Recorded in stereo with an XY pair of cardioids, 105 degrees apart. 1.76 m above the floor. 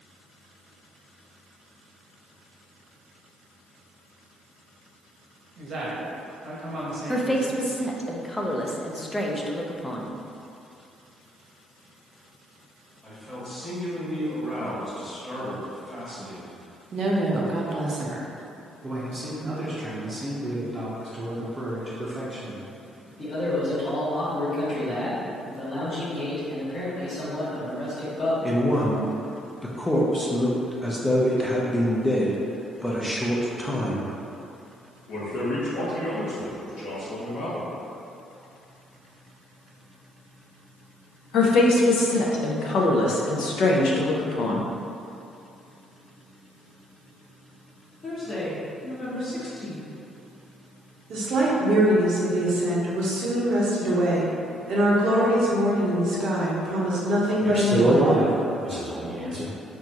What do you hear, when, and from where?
5.6 s a woman speaking: 50° right, 1.1 m
7.1 s a woman speaking: 15° left, 0.5 m
13.0 s a man speaking: 25° left, 1.5 m
16.9 s a woman speaking: 45° right, 0.7 m
18.8 s a man speaking: 25° right, 0.8 m
23.2 s a man speaking: 55° left, 1.6 m
28.4 s a man speaking: 10° left, 0.6 m
35.1 s a man speaking: 60° left, 1.3 m
41.3 s a woman speaking: 60° left, 0.6 m
48.0 s a woman speaking: 45° left, 1.2 m
51.1 s a woman speaking: 60° right, 0.9 m
57.4 s a man speaking: 35° right, 0.9 m